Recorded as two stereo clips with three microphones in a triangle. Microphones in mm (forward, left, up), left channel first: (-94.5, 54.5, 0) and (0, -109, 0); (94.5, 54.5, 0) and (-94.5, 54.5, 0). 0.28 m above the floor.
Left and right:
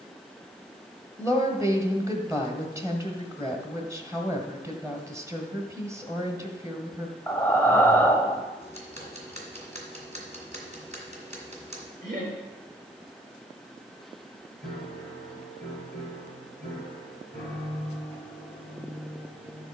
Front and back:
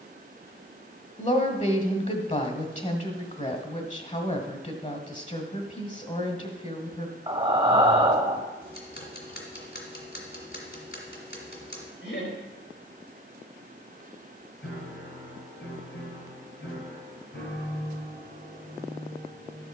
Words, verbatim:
Laura bade him good-bye with tender regret, which, however, did not disturb her peace or interfere with her.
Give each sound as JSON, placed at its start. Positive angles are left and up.
{"t": 1.2, "sound": "a woman speaking", "azimuth_deg": 5, "distance_m": 1.4}
{"t": 7.3, "sound": "breathing", "azimuth_deg": -175, "distance_m": 0.8}
{"t": 8.6, "sound": "ticking", "azimuth_deg": -10, "distance_m": 2.0}
{"t": 12.0, "sound": "laughter", "azimuth_deg": -20, "distance_m": 4.0}
{"t": 14.6, "sound": "a piano", "azimuth_deg": -10, "distance_m": 3.5}